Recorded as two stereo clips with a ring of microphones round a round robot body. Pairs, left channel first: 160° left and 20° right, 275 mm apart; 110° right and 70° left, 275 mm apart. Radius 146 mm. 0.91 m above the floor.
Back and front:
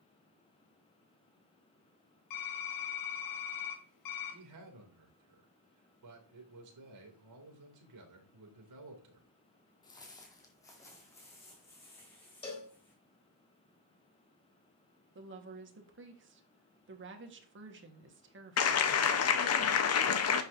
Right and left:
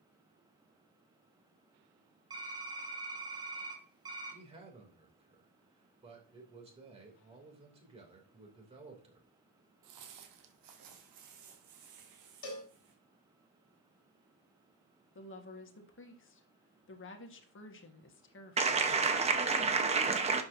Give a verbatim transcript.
He had unearthed her, but it was they, all of them together, who had developed her. The lover is the priest. The ravaged virgin is terrified.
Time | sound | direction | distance
2.3 | typing on a keyboard | 145° left | 3 m
4.3 | a man speaking | straight ahead | 3 m
9.8 | footsteps | 80° left | 1.8 m
12.4 | a cowbell | 130° right | 3 m
15.2 | a woman speaking | 70° right | 1.6 m
18.6 | a clap | 135° left | 1.1 m